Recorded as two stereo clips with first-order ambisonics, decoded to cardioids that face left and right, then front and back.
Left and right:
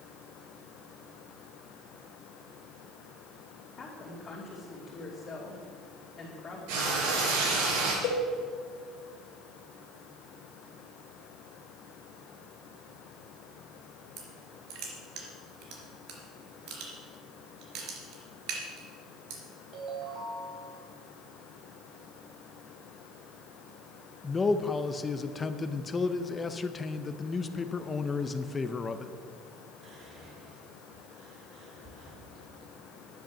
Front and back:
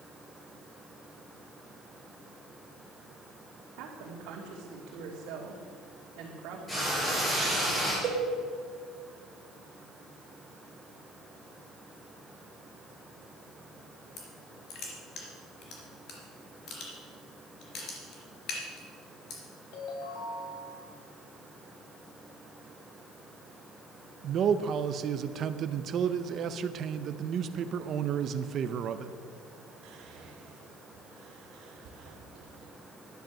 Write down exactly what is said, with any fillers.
Half unconsciously to herself, and probably no policy is attempted until it is ascertained that the newspaper owner is in favor of it.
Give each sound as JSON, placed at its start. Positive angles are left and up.
{"t": 3.8, "sound": "a woman speaking", "azimuth_deg": 155, "distance_m": 3.0}
{"t": 6.7, "sound": "frying", "azimuth_deg": -75, "distance_m": 5.0}
{"t": 8.0, "sound": "a cowbell", "azimuth_deg": 125, "distance_m": 1.3}
{"t": 14.2, "sound": "crushing", "azimuth_deg": -50, "distance_m": 3.0}
{"t": 19.7, "sound": "a ringtone", "azimuth_deg": -30, "distance_m": 4.0}
{"t": 24.2, "sound": "a man speaking", "azimuth_deg": 155, "distance_m": 0.6}
{"t": 29.8, "sound": "whispering", "azimuth_deg": -145, "distance_m": 2.5}